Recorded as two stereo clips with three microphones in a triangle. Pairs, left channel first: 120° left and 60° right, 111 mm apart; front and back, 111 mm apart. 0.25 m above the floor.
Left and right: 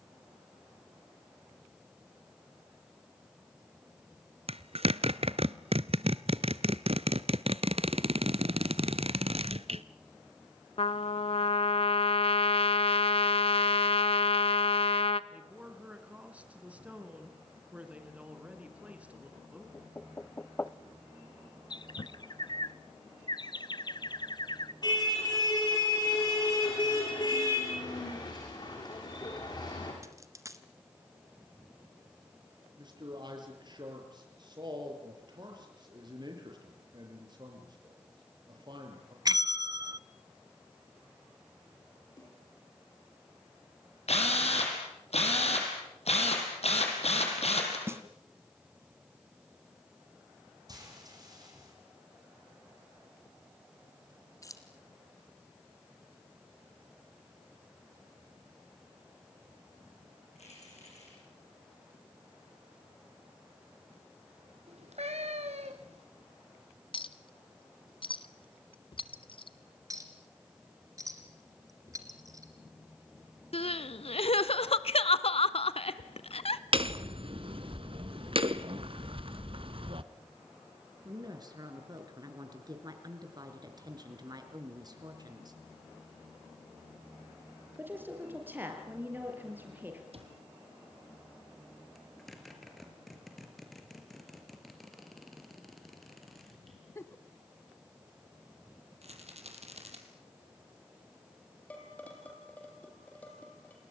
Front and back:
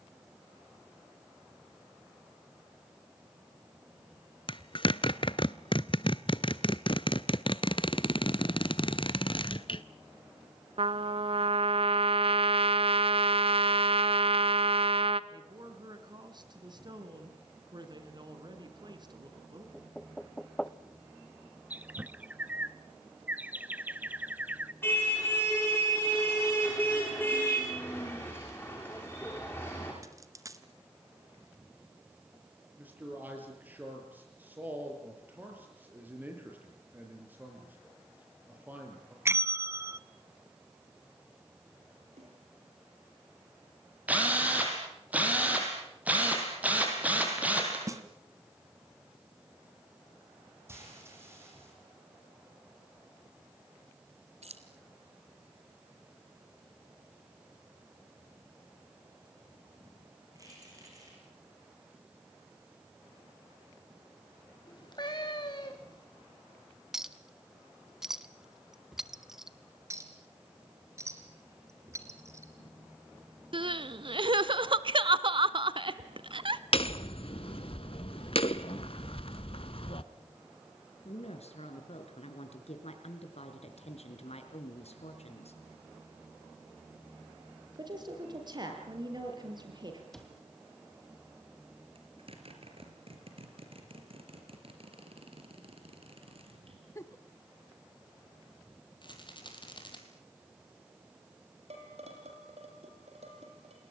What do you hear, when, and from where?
4.5 s a zipper: 40° right, 0.6 m
10.8 s a trumpet: 150° left, 0.7 m
15.3 s a woman speaking: 135° right, 3 m
19.7 s knocking: 80° left, 0.8 m
21.7 s a bird: 110° left, 0.6 m
24.8 s a car horn: 75° left, 9.5 m
30.0 s a dropped coin: 120° right, 1.4 m
32.8 s a man speaking: 105° right, 7 m
39.2 s a bell: 115° right, 0.7 m
42.2 s a snare drum: 175° left, 9.5 m
44.1 s a drill: 105° left, 5 m
47.9 s a snare drum: 125° right, 2 m
50.7 s frying: 115° right, 8.5 m
54.4 s keys jangling: 175° left, 2.5 m
60.4 s keys jangling: 120° left, 9 m
64.7 s a cat meowing: 50° right, 3 m
66.9 s a clink: 95° left, 1.1 m
69.9 s a clink: 115° right, 3 m
73.5 s crying: 140° left, 0.9 m
76.7 s hammering: 30° right, 1.0 m
81.0 s a woman speaking: 10° right, 4 m
87.8 s a woman speaking: 130° right, 5.5 m
90.1 s a cupboard door: 85° right, 3 m
92.0 s a zipper: 150° right, 4.5 m
97.0 s a giggle: 60° left, 0.7 m
99.0 s a rattle: 45° right, 4 m
101.7 s dishes clattering: 165° right, 6 m